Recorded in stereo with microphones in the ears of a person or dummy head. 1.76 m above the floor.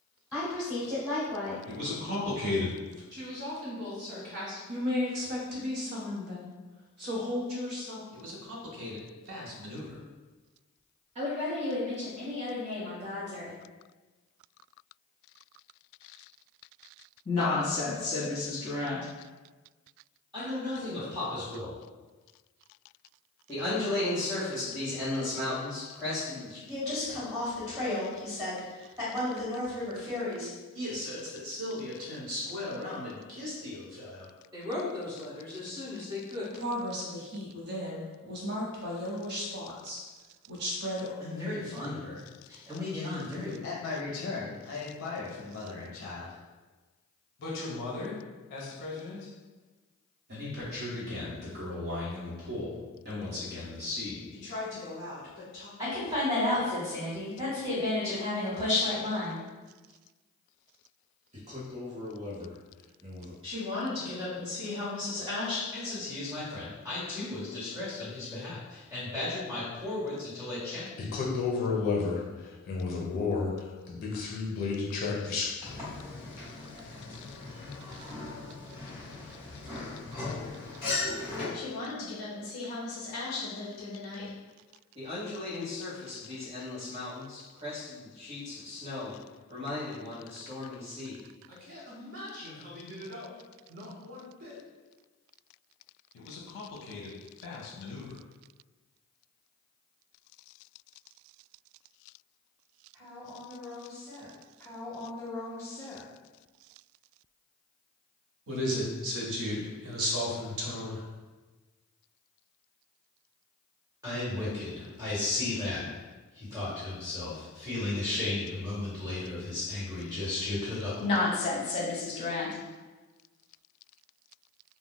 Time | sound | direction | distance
0.3 | a woman speaking | 5° left (ahead or behind) | 0.8 m
1.7 | a man speaking | 60° right (ahead or behind) | 0.7 m
3.1 | a woman speaking | 60° right (ahead or behind) | 1.1 m
4.7 | a woman speaking | 50° right (ahead or behind) | 0.7 m
8.1 | a man speaking | 80° right | 0.6 m
11.2 | a woman speaking | 30° right (ahead or behind) | 0.5 m
17.2 | a woman speaking | 35° left (ahead or behind) | 1.4 m
20.3 | a man speaking | 25° right (ahead or behind) | 1.5 m
23.5 | a man speaking | centre (ahead or behind) | 1.0 m
26.7 | a woman speaking | 15° right (ahead or behind) | 1.6 m
30.8 | a man speaking | 75° right (ahead or behind) | 1.0 m
34.5 | a woman speaking | 25° right (ahead or behind) | 0.7 m
36.5 | a woman speaking | 60° right (ahead or behind) | 0.9 m
41.2 | a man speaking | 15° right (ahead or behind) | 0.9 m
43.6 | a man speaking | 65° left (ahead or behind) | 0.7 m
47.4 | a man speaking | 45° left (ahead or behind) | 0.8 m
50.3 | a man speaking | 50° right (ahead or behind) | 1.0 m
54.3 | a woman speaking | 40° left (ahead or behind) | 0.8 m
55.8 | a woman speaking | 20° right (ahead or behind) | 1.4 m
61.3 | a man speaking | 35° right (ahead or behind) | 0.7 m
63.4 | a woman speaking | 25° right (ahead or behind) | 1.4 m
65.7 | a man speaking | 15° right (ahead or behind) | 1.4 m
71.0 | a man speaking | 40° left (ahead or behind) | 0.6 m
75.6 | a sliding door | 15° right (ahead or behind) | 1.9 m
81.5 | a woman speaking | 45° left (ahead or behind) | 0.7 m
85.0 | a man speaking | 30° right (ahead or behind) | 0.9 m
91.5 | a man speaking | 50° right (ahead or behind) | 0.7 m
96.1 | a man speaking | 70° left (ahead or behind) | 0.6 m
102.9 | a woman speaking | 10° right (ahead or behind) | 1.6 m
104.6 | a woman speaking | 10° left (ahead or behind) | 0.7 m
108.5 | a man speaking | 75° right (ahead or behind) | 0.9 m
114.0 | a man speaking | 15° right (ahead or behind) | 1.5 m
121.0 | a woman speaking | 30° left (ahead or behind) | 0.7 m